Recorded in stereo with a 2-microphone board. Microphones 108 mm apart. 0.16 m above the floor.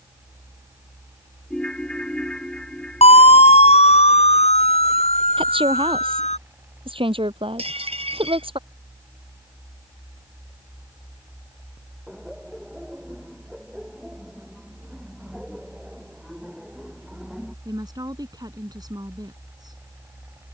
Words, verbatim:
That's your house, the stranger replied. It looks far. They must all be cut into small bits.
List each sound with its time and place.
1.5 s a ringtone: 10° left (ahead or behind)
3.0 s a siren: 70° left (ahead or behind); by 6.4 s 80° left
5.4 s a woman speaking: 55° right (ahead or behind)
7.6 s dishes clattering: 65° right (ahead or behind)
12.1 s laughter: 5° right (ahead or behind)
17.6 s a woman speaking: 40° right (ahead or behind)